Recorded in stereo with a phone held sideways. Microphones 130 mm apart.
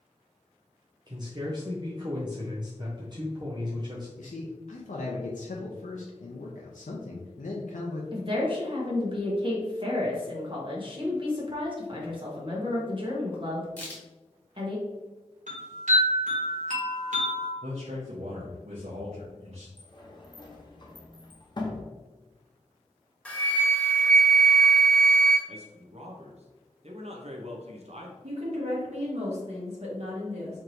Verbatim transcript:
It can scarcely be coincidence that the two ponies which have... You see, I thought I would get settled first and work out something, and then come with... If there should happen to be a Kate Ferris in college, she would be surprised to find herself a member of the German club. Eddie? Let's strike the water with the halter. As for the robbers, they were not very well pleased either. You can direct me in most things, but not in this.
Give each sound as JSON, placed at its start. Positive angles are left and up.
{"t": 1.1, "sound": "a man speaking", "side_deg": -35, "distance_m": 0.6}
{"t": 4.2, "sound": "a man speaking", "side_deg": 75, "distance_m": 0.6}
{"t": 8.1, "sound": "a woman speaking", "side_deg": -40, "distance_m": 1.0}
{"t": 13.8, "sound": "a crack", "side_deg": 15, "distance_m": 1.4}
{"t": 15.5, "sound": "a chime", "side_deg": -70, "distance_m": 1.6}
{"t": 17.6, "sound": "a man speaking", "side_deg": -70, "distance_m": 1.0}
{"t": 19.8, "sound": "a sliding door", "side_deg": 35, "distance_m": 0.6}
{"t": 23.2, "sound": "a flute", "side_deg": 10, "distance_m": 0.6}
{"t": 25.5, "sound": "a man speaking", "side_deg": -55, "distance_m": 0.6}
{"t": 28.2, "sound": "a woman speaking", "side_deg": -60, "distance_m": 1.3}